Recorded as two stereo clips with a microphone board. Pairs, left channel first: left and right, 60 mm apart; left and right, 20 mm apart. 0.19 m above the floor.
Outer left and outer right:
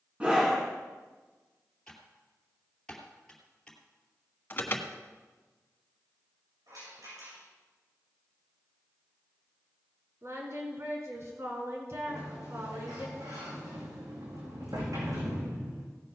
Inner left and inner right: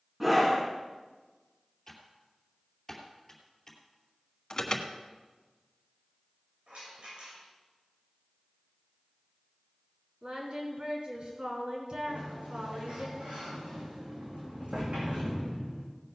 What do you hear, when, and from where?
0.2 s a scream: 20° right (ahead or behind), 1.9 m
1.9 s typing on a keyboard: 15° left (ahead or behind), 2.5 m
4.5 s an alarm: 35° left (ahead or behind), 1.3 m
6.7 s a rattle: 75° right (ahead or behind), 7.5 m
10.2 s singing: 45° right (ahead or behind), 2.5 m
12.1 s a sliding door: 75° right (ahead or behind), 4.5 m